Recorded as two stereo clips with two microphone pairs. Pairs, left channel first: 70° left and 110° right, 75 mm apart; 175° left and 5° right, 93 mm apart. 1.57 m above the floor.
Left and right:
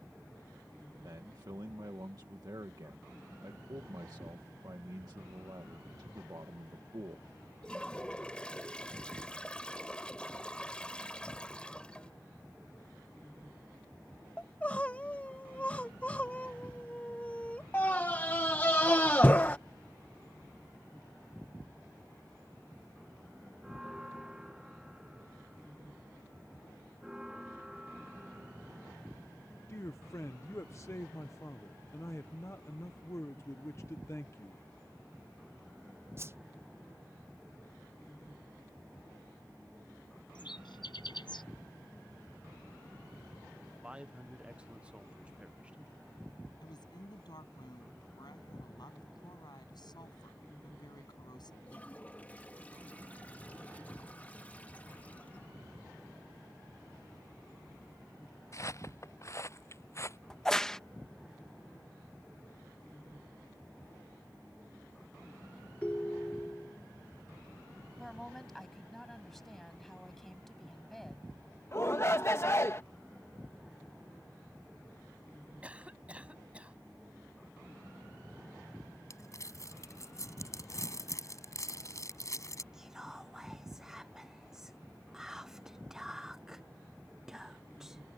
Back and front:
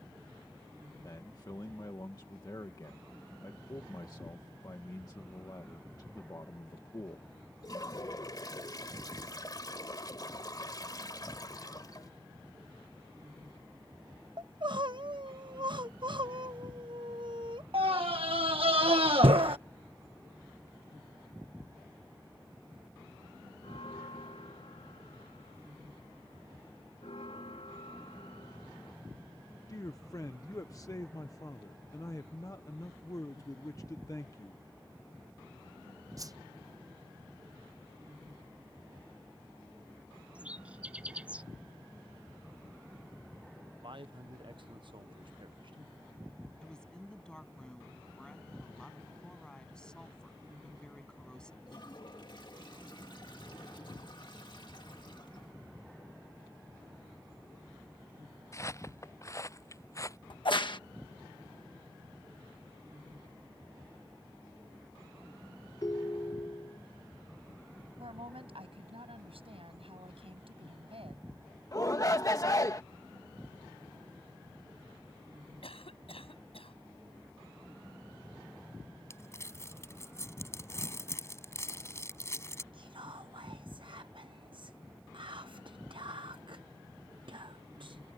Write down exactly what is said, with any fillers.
Then, filling my lungs with air again, I pulled myself, by means of the ladder, to the bottom of the pool. Dear friend, you have saved my father, and I have not enough words with which to thank you. Five hundred excellent soldiers perished. I was in the dark room with breath and a lot of chloride of sulfur and very corrosive. For a moment, I could not understand how I came to be in bed. It always happens after dark. Don't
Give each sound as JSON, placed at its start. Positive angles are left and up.
{"t": 1.0, "sound": "a man speaking", "azimuth_deg": -140}
{"t": 7.6, "sound": "a toilet flushing", "azimuth_deg": 145}
{"t": 14.4, "sound": "crying", "azimuth_deg": 0}
{"t": 17.7, "sound": "a scream", "azimuth_deg": 5}
{"t": 23.6, "sound": "a bell", "azimuth_deg": 170}
{"t": 29.7, "sound": "a man speaking", "azimuth_deg": 120}
{"t": 36.2, "sound": "a whoosh", "azimuth_deg": -55}
{"t": 40.4, "sound": "a bird", "azimuth_deg": 70}
{"t": 43.8, "sound": "a man speaking", "azimuth_deg": -35}
{"t": 46.6, "sound": "a woman speaking", "azimuth_deg": 95}
{"t": 51.7, "sound": "a toilet flushing", "azimuth_deg": 140}
{"t": 58.5, "sound": "footsteps", "azimuth_deg": 115}
{"t": 60.3, "sound": "a crack", "azimuth_deg": 155}
{"t": 65.8, "sound": "a ringtone", "azimuth_deg": 140}
{"t": 68.0, "sound": "a woman speaking", "azimuth_deg": -15}
{"t": 71.7, "sound": "a shout", "azimuth_deg": 125}
{"t": 75.6, "sound": "a cough", "azimuth_deg": 175}
{"t": 79.1, "sound": "crumpling", "azimuth_deg": 115}
{"t": 82.7, "sound": "whispering", "azimuth_deg": -30}